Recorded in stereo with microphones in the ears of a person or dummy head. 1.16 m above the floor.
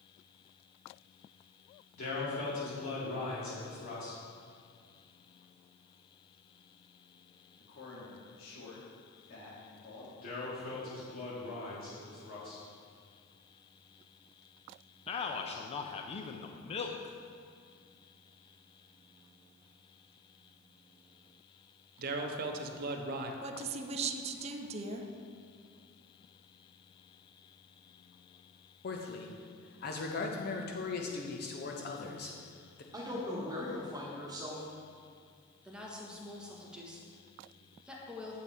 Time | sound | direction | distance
1.9 | a man speaking | 55° left (ahead or behind) | 2.5 m
7.6 | a man speaking | 75° left (ahead or behind) | 2.5 m
10.2 | a man speaking | 50° left (ahead or behind) | 3 m
15.1 | a man speaking | 35° left (ahead or behind) | 0.6 m
22.0 | a man speaking | 55° right (ahead or behind) | 1.0 m
23.4 | a woman speaking | 35° right (ahead or behind) | 0.6 m
28.8 | a man speaking | 55° left (ahead or behind) | 1.1 m
32.9 | a woman speaking | 20° right (ahead or behind) | 1.4 m
35.6 | a woman speaking | 5° right (ahead or behind) | 1.3 m